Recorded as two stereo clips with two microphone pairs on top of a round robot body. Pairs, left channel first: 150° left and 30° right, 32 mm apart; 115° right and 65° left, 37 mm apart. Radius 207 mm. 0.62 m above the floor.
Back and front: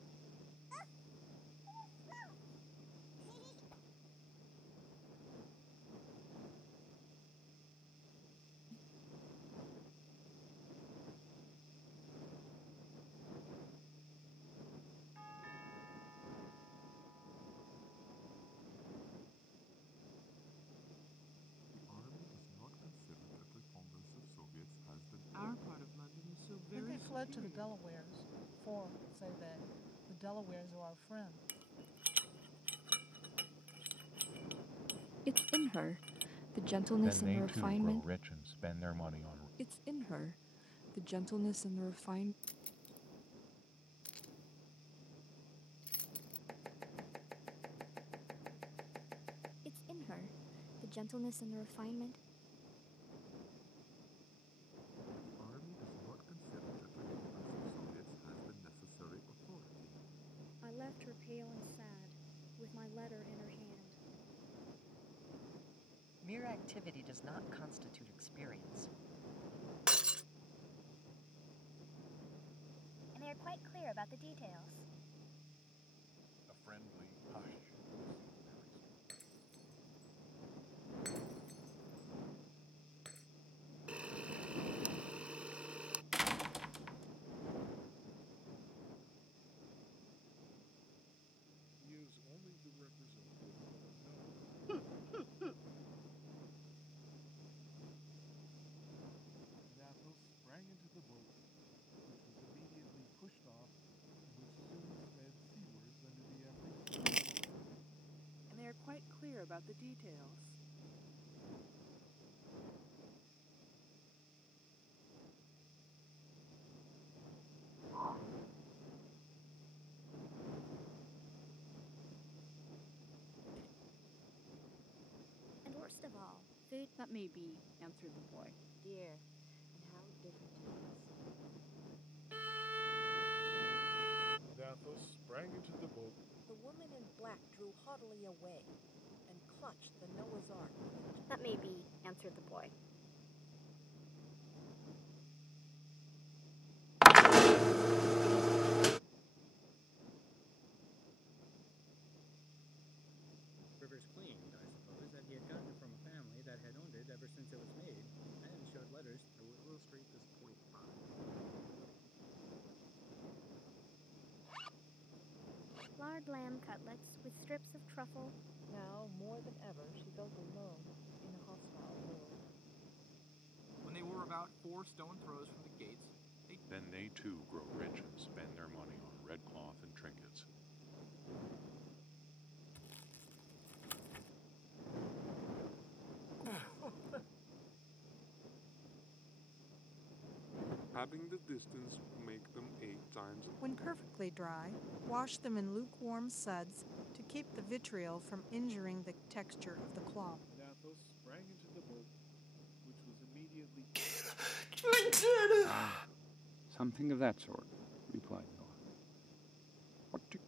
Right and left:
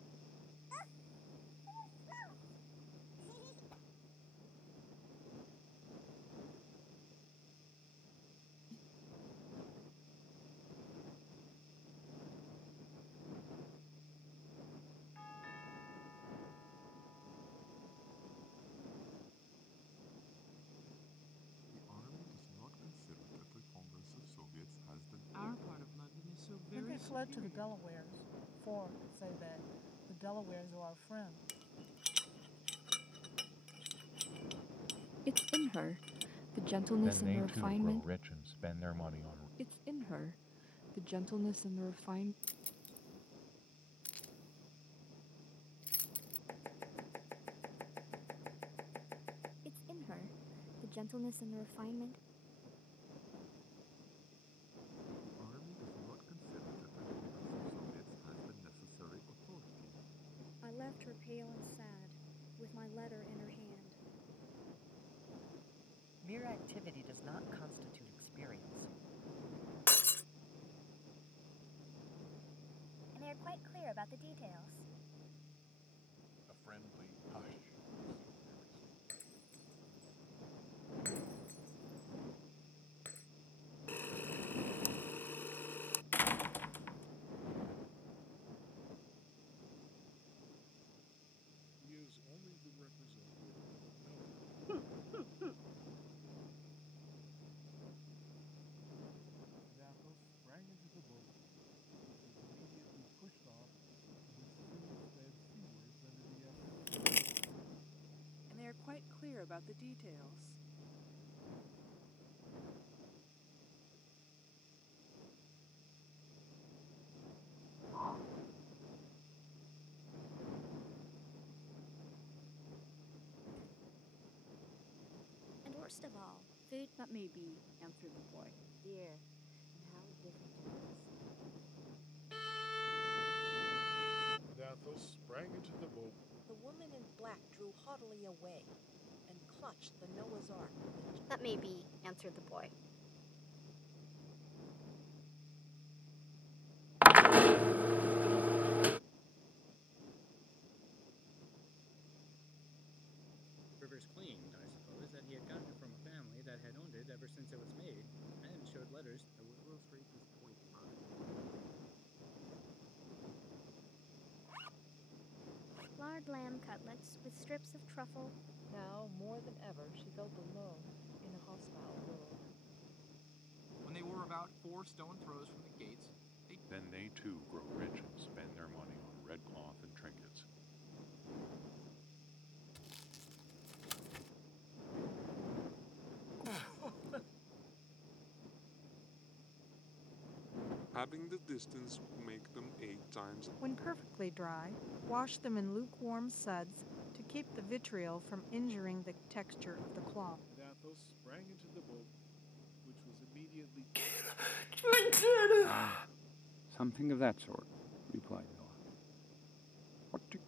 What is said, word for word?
Our part of London is so very When they fled to the Delawares, for say that the Delawares are our friend. It's in her, the gentleness and the refinement. Then they too grow rich and spend their money on. It's in her, the gentleness and the refinement. It's in her, the gentleness and the refinement. I left her pale and sad, with my letter in her hand. Mere activity does not constitute experience. And they are quite clear about the details. A friendly hush. Only the representative of no. Zappos sprang into the boat, which was immediately pushed off and was soon sped seawards under the effort. And they are quite clear about the details. Worst of all, food. That may be, answered the boy. Dear, and how different it is. Zappos sprang into the boat. The woman in black drew haughtily away and clutched the Noah's Ark. That may be, answered the boy. Rivers claimed, I suppose, that he had gotten it from a family that had owned it ever since it was made, and showed letters that would illustrate this point fine. Lard lamb cutlets with strips of truffle. Now, more than ever, she felt alone in a hostile world. When they were about four stone throws from the gates, they... Then they too grow rich and spend their money on red cloth and trinkets. Having the distance will make them eight times. When perfectly dry, wash them in lukewarm suds to keep the vitriol from injuring the texture of the cloth. And Athos sprang into the boat, which was immediately... Ah, something of that sort, replied Noah. What do...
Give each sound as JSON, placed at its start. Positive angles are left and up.
{"t": 0.7, "sound": "a child speaking", "azimuth_deg": -140}
{"t": 3.7, "sound": "a whoosh", "azimuth_deg": -170}
{"t": 8.7, "sound": "a snare drum", "azimuth_deg": -170}
{"t": 15.2, "sound": "a doorbell", "azimuth_deg": -55}
{"t": 21.7, "sound": "a man speaking", "azimuth_deg": 145}
{"t": 25.3, "sound": "a woman speaking", "azimuth_deg": -10}
{"t": 26.7, "sound": "a woman speaking", "azimuth_deg": -135}
{"t": 31.5, "sound": "a rattle", "azimuth_deg": -10}
{"t": 35.3, "sound": "a woman speaking", "azimuth_deg": 15}
{"t": 37.0, "sound": "a man speaking", "azimuth_deg": 10}
{"t": 39.6, "sound": "a woman speaking", "azimuth_deg": 45}
{"t": 42.4, "sound": "keys jangling", "azimuth_deg": -160}
{"t": 46.5, "sound": "chopping", "azimuth_deg": -125}
{"t": 49.6, "sound": "a woman speaking", "azimuth_deg": 65}
{"t": 55.2, "sound": "a man speaking", "azimuth_deg": 115}
{"t": 60.6, "sound": "a woman speaking", "azimuth_deg": -75}
{"t": 66.2, "sound": "a man speaking", "azimuth_deg": 25}
{"t": 69.9, "sound": "breaking glass", "azimuth_deg": -95}
{"t": 73.2, "sound": "a woman speaking", "azimuth_deg": 95}
{"t": 76.5, "sound": "a man speaking", "azimuth_deg": -10}
{"t": 79.1, "sound": "breaking glass", "azimuth_deg": -130}
{"t": 83.9, "sound": "a camera shutter", "azimuth_deg": -90}
{"t": 86.1, "sound": "a door slam", "azimuth_deg": -110}
{"t": 91.8, "sound": "a man speaking", "azimuth_deg": -25}
{"t": 94.7, "sound": "laughter", "azimuth_deg": 55}
{"t": 99.7, "sound": "a man speaking", "azimuth_deg": 75}
{"t": 106.5, "sound": "a crack", "azimuth_deg": -100}
{"t": 108.5, "sound": "a woman speaking", "azimuth_deg": -20}
{"t": 117.9, "sound": "a whoosh", "azimuth_deg": -20}
{"t": 123.6, "sound": "a door slam", "azimuth_deg": 75}
{"t": 125.7, "sound": "a woman speaking", "azimuth_deg": -35}
{"t": 127.0, "sound": "a woman speaking", "azimuth_deg": 35}
{"t": 128.8, "sound": "a woman speaking", "azimuth_deg": 95}
{"t": 132.3, "sound": "a violin", "azimuth_deg": -15}
{"t": 134.5, "sound": "a man speaking", "azimuth_deg": -10}
{"t": 136.5, "sound": "a woman speaking", "azimuth_deg": 135}
{"t": 141.3, "sound": "a woman speaking", "azimuth_deg": 165}
{"t": 147.0, "sound": "a drill", "azimuth_deg": 35}
{"t": 153.8, "sound": "a man speaking", "azimuth_deg": 150}
{"t": 159.3, "sound": "a man speaking", "azimuth_deg": 35}
{"t": 164.4, "sound": "a zipper", "azimuth_deg": 80}
{"t": 166.0, "sound": "a woman speaking", "azimuth_deg": -10}
{"t": 168.7, "sound": "a woman speaking", "azimuth_deg": 175}
{"t": 173.8, "sound": "a man speaking", "azimuth_deg": -5}
{"t": 176.7, "sound": "a man speaking", "azimuth_deg": 15}
{"t": 182.8, "sound": "sawing", "azimuth_deg": 150}
{"t": 186.4, "sound": "a giggle", "azimuth_deg": 165}
{"t": 190.9, "sound": "a man speaking", "azimuth_deg": 170}
{"t": 193.6, "sound": "a woman speaking", "azimuth_deg": -115}
{"t": 200.5, "sound": "a man speaking", "azimuth_deg": 175}
{"t": 203.9, "sound": "a sneeze", "azimuth_deg": -105}
{"t": 205.6, "sound": "a man speaking", "azimuth_deg": -80}